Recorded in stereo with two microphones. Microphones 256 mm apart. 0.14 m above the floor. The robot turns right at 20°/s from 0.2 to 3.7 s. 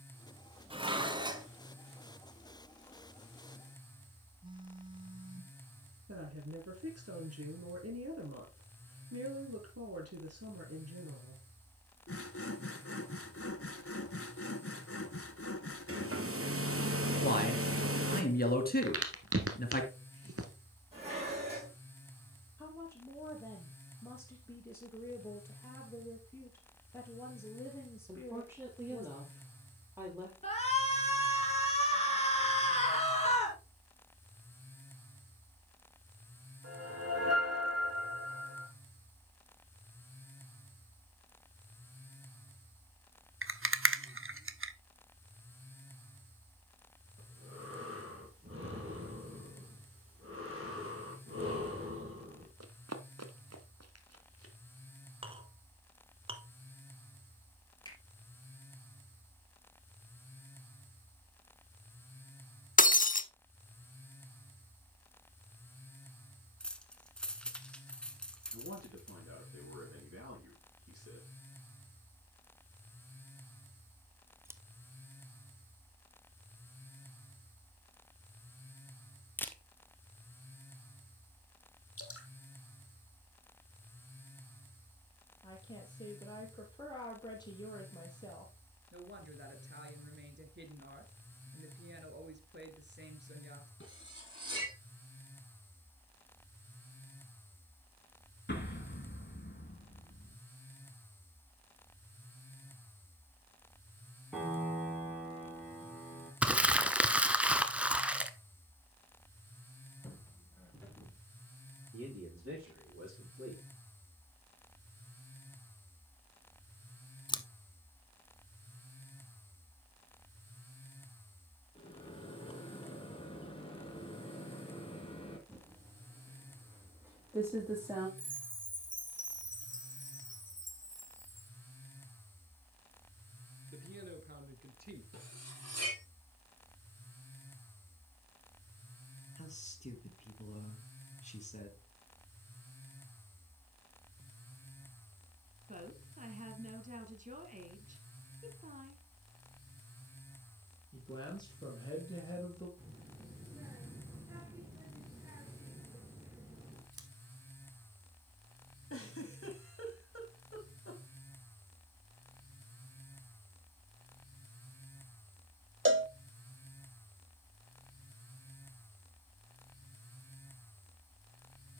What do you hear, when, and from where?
0.7 s dishes clattering: 20° right (ahead or behind), 1.0 m; by 1.5 s 15° right (ahead or behind), 1.0 m
4.4 s a phone buzzing: 20° right (ahead or behind), 0.8 m
6.1 s a woman speaking: 70° right (ahead or behind), 3 m
12.1 s sawing: 60° left (ahead or behind), 0.8 m
15.9 s a hair dryer: 60° right (ahead or behind), 1.1 m
17.2 s a man speaking: 35° left (ahead or behind), 1.7 m
18.8 s a crack: 65° right (ahead or behind), 1.2 m
20.9 s dishes clattering: 25° right (ahead or behind), 5 m
22.6 s a woman speaking: 10° left (ahead or behind), 4 m
28.1 s a woman speaking: 10° right (ahead or behind), 3.5 m
30.4 s a shout: 25° left (ahead or behind), 1.3 m
36.6 s a whoosh: 75° right (ahead or behind), 4 m
43.4 s a rattle: 55° right (ahead or behind), 0.5 m
47.2 s breathing: 55° right (ahead or behind), 3.5 m
52.6 s running footsteps: 65° right (ahead or behind), 1.1 m
55.2 s a clink: 20° right (ahead or behind), 1.1 m
57.9 s a finger snap: 15° left (ahead or behind), 3.5 m
62.8 s breaking glass: 30° left (ahead or behind), 0.5 m
66.6 s keys jangling: 5° left (ahead or behind), 0.8 m
68.5 s a man speaking: 65° right (ahead or behind), 5 m
74.5 s scissors: 10° right (ahead or behind), 0.6 m
79.4 s a camera shutter: 10° left (ahead or behind), 0.7 m
82.0 s dripping: 60° left (ahead or behind), 1.4 m
85.4 s a woman speaking: 15° left (ahead or behind), 3 m
88.9 s a woman speaking: 45° right (ahead or behind), 2.0 m
93.8 s cutlery clinking: 45° left (ahead or behind), 3 m
98.5 s an explosion: 40° left (ahead or behind), 1.3 m
104.3 s a piano: centre (ahead or behind), 3 m
106.4 s crumpling: 5° right (ahead or behind), 0.6 m
110.0 s footsteps: 10° left (ahead or behind), 2.5 m
111.9 s a man speaking: 60° right (ahead or behind), 6 m
117.3 s scissors: 20° left (ahead or behind), 0.5 m
121.8 s a microwave: 20° left (ahead or behind), 1.3 m
125.5 s typing on a keyboard: 10° right (ahead or behind), 3.5 m
128.2 s a chime: 50° right (ahead or behind), 1.2 m
133.7 s a man speaking: 40° right (ahead or behind), 1.5 m
135.1 s cutlery clinking: 75° right (ahead or behind), 3 m
139.4 s a man speaking: 30° left (ahead or behind), 1.8 m
145.7 s a woman speaking: 30° right (ahead or behind), 1.4 m
150.9 s a man speaking: 15° left (ahead or behind), 3 m
152.8 s a child speaking: 10° right (ahead or behind), 1.9 m
156.9 s scissors: 65° right (ahead or behind), 1.2 m
158.9 s a giggle: 60° left (ahead or behind), 1.6 m
165.8 s a cowbell: 50° right (ahead or behind), 0.8 m